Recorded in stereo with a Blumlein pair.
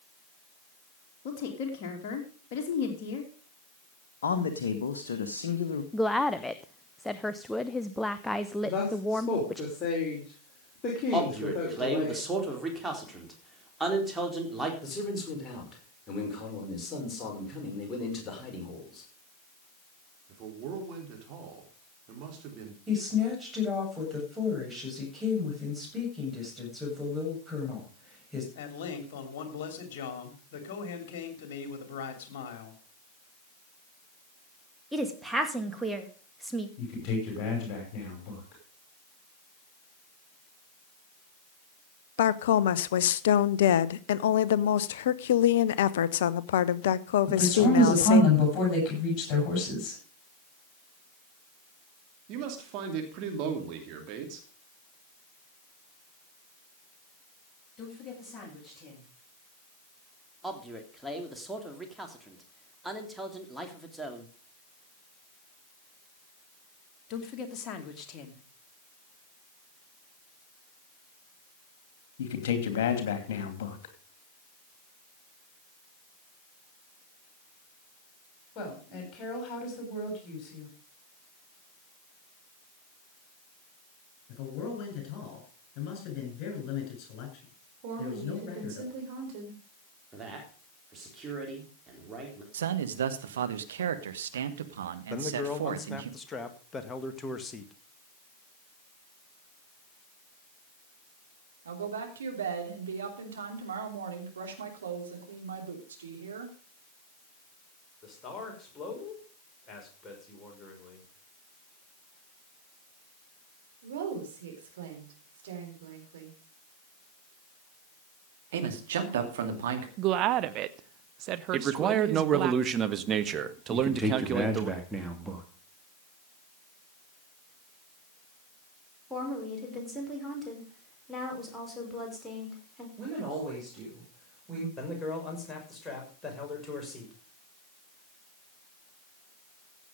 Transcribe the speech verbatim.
We'll take good care of her, but isn't he a dear? On the table stood a singular... Glad of it, said Hurstwood, his black eyes lit with the warm... Which the sage, the king... Obdurate clay with a sort of recalcitrant, unintelligent light... The servants went out, and when Connell and his son saw them coming, they went into the hiding holes. If a whirlwind at all, there must have been... He snatched it off with a flourish as he came within speaking distance of the little colonel. His... At length, on one blessed jom, the Kohen came to me with a bright smile. It is passing queer, Smee. You can take your badge back now, Buck. Barcomas was stone dead, and only the most Herculean efforts on the part of Darkova's female was upon them before they could reach their horses. You must find it pretty lonely here, Bates. Don't forget the sandwich tin. Obdurate clay with a sort of recalcitrant, unintelligent life of its own. Don't forget the sandwich tin. You can take your badge back now, Buck. Well, Aunt Carol, how does the world use you? If a whirlwind at all, there must have been very limited selection. Or there was no record of simply haunted. For that, for security and right. Son is thus the father's character stamped upon and then the set girl forth. Unsnapped in the strap that held her to her seat. Now go back to your bed and be up in time tomorrow morning to brush my clothes and clean my boots. Do you hear? The star exploded? Asked Betsy wonderingly. Rose, he exclaimed, staring blankly. Amos jumped up from the pine. Glad of it, said Hurstwood. It required no revolution black... of his nature to you learn to calculate the back now, Buck. Formerly it had been simply haunted. Now it was also blood-stained. And women always do. We... Then the girl unsnapped the strap that held her to her seat.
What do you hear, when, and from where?
1.2 s a woman speaking: 45° left, 3 m
4.2 s a man speaking: 65° left, 1.4 m
5.9 s a woman speaking: 5° left, 0.7 m
8.6 s a woman speaking: 25° left, 5 m
11.1 s a man speaking: 10° right, 4 m
14.8 s a man speaking: 20° left, 6 m
20.3 s a man speaking: 40° right, 4.5 m
22.9 s a woman speaking: 10° right, 8 m
28.6 s a man speaking: 50° left, 3 m
34.9 s a woman speaking: 5° right, 2.5 m
36.8 s a man speaking: 40° left, 5.5 m
42.2 s a woman speaking: 60° left, 0.8 m
47.3 s a woman speaking: 35° left, 9.5 m
52.3 s a man speaking: 40° right, 2.5 m
57.8 s a woman speaking: 15° left, 9.5 m
60.4 s a man speaking: 5° right, 2.5 m
67.1 s a woman speaking: 30° left, 2.5 m
72.2 s a man speaking: 55° left, 3 m
78.5 s a woman speaking: 30° left, 7 m
84.3 s a man speaking: 40° left, 8.5 m
87.8 s a woman speaking: 45° right, 4 m
90.1 s a man speaking: 20° right, 4 m
92.5 s a man speaking: 65° right, 1.3 m
95.1 s a man speaking: 15° left, 1.9 m
101.7 s a woman speaking: 65° right, 3 m
108.0 s a man speaking: 15° left, 6 m
113.8 s a woman speaking: 60° right, 4 m
118.5 s a man speaking: 60° right, 2.5 m
120.0 s a woman speaking: 40° right, 0.6 m
121.5 s a man speaking: 30° right, 1.2 m
123.7 s a man speaking: 5° right, 2 m
129.1 s a woman speaking: straight ahead, 5.5 m
133.0 s a woman speaking: 15° right, 6.5 m
134.8 s a man speaking: 10° left, 6 m